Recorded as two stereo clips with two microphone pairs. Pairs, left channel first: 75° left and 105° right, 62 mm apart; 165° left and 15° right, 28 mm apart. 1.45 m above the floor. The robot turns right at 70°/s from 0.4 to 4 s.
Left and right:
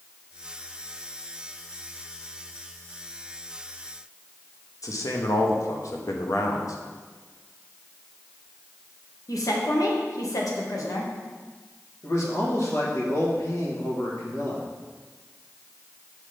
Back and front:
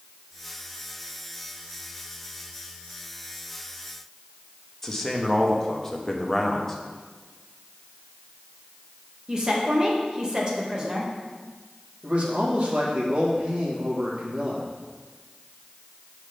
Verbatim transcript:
It's the same in all the clubs. I've been the rounds. You sent for me? He said to the prisoner. It was almost like the old painting over at Camilla.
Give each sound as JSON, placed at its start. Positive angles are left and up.
{"t": 4.8, "sound": "a man speaking", "azimuth_deg": 95, "distance_m": 0.8}
{"t": 9.3, "sound": "a woman speaking", "azimuth_deg": 55, "distance_m": 1.3}
{"t": 12.0, "sound": "a man speaking", "azimuth_deg": 35, "distance_m": 1.5}